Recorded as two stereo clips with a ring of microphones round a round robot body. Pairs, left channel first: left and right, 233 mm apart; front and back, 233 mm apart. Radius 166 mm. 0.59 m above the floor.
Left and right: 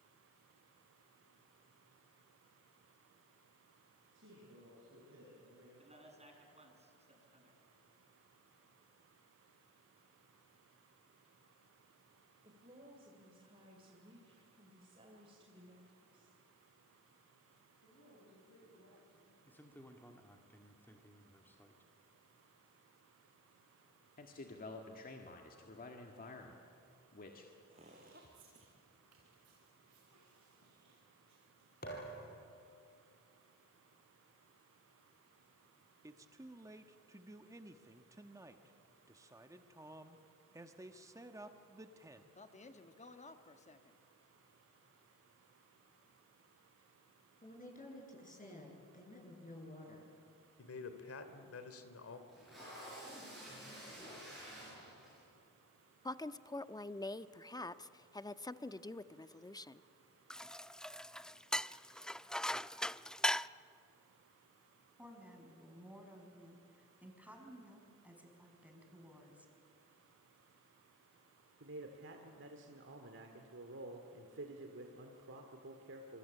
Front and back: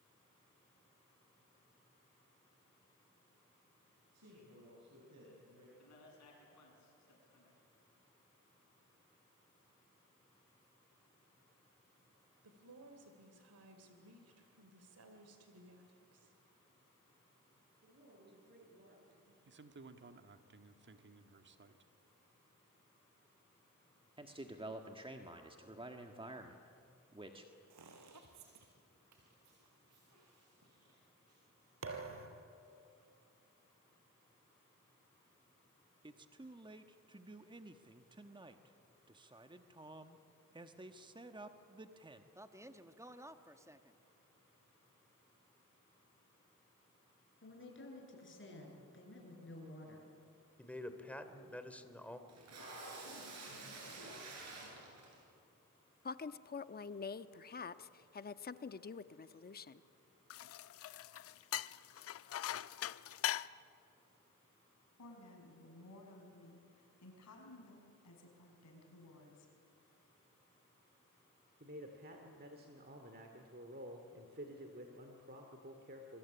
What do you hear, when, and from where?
4.1 s a man speaking: 145° right, 9 m; by 5.7 s 140° right, 9 m
5.8 s a man speaking: 25° right, 6.5 m
12.4 s a woman speaking: 160° right, 2.5 m
17.8 s a woman speaking: 135° left, 9.5 m
19.4 s a man speaking: 170° left, 1.5 m
24.2 s a man speaking: 120° left, 1.6 m
27.7 s footsteps: 165° right, 2.5 m; by 31.7 s 130° right, 8 m
31.8 s a thud: 155° left, 3 m
36.0 s a man speaking: 145° right, 0.9 m
42.4 s a man speaking: 115° left, 1.3 m
47.4 s a woman speaking: 35° left, 9 m
50.6 s a man speaking: 85° left, 2.5 m
52.3 s tape being pulled: straight behind, 8.5 m
56.0 s a woman speaking: 20° left, 0.9 m
60.3 s dishes clattering: 5° left, 0.6 m
65.0 s a woman speaking: 5° right, 6 m
71.6 s a man speaking: 125° right, 1.6 m